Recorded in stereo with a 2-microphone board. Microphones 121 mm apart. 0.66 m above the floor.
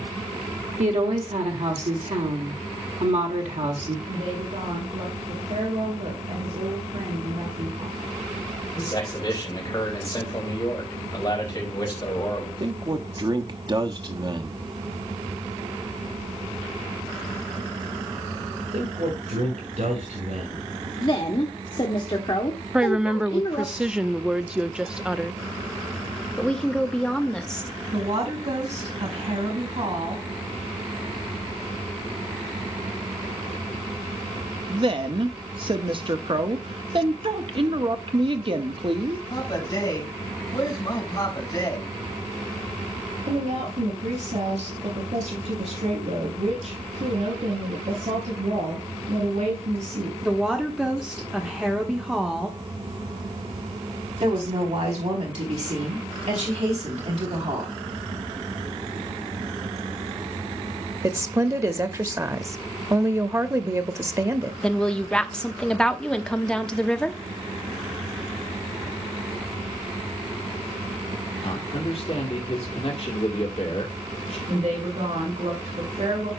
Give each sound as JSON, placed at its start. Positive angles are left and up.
{"t": 0.8, "sound": "a woman speaking", "side_deg": -70, "distance_m": 1.8}
{"t": 4.1, "sound": "a woman speaking", "side_deg": -65, "distance_m": 5.0}
{"t": 8.8, "sound": "a man speaking", "side_deg": 30, "distance_m": 3.5}
{"t": 12.6, "sound": "a man speaking", "side_deg": -35, "distance_m": 1.0}
{"t": 18.7, "sound": "a man speaking", "side_deg": -80, "distance_m": 6.5}
{"t": 21.0, "sound": "a woman speaking", "side_deg": 45, "distance_m": 1.3}
{"t": 22.7, "sound": "a woman speaking", "side_deg": -5, "distance_m": 0.5}
{"t": 26.4, "sound": "a woman speaking", "side_deg": 5, "distance_m": 1.3}
{"t": 27.9, "sound": "a woman speaking", "side_deg": -65, "distance_m": 4.5}
{"t": 34.7, "sound": "a woman speaking", "side_deg": -45, "distance_m": 0.9}
{"t": 39.3, "sound": "a man speaking", "side_deg": 30, "distance_m": 5.0}
{"t": 43.3, "sound": "a woman speaking", "side_deg": -75, "distance_m": 7.5}
{"t": 50.2, "sound": "a woman speaking", "side_deg": -5, "distance_m": 1.3}
{"t": 54.2, "sound": "a woman speaking", "side_deg": -70, "distance_m": 5.0}
{"t": 61.0, "sound": "a woman speaking", "side_deg": -25, "distance_m": 0.8}
{"t": 64.6, "sound": "a woman speaking", "side_deg": 5, "distance_m": 0.8}
{"t": 71.4, "sound": "a man speaking", "side_deg": 55, "distance_m": 2.0}
{"t": 74.5, "sound": "a woman speaking", "side_deg": -80, "distance_m": 5.5}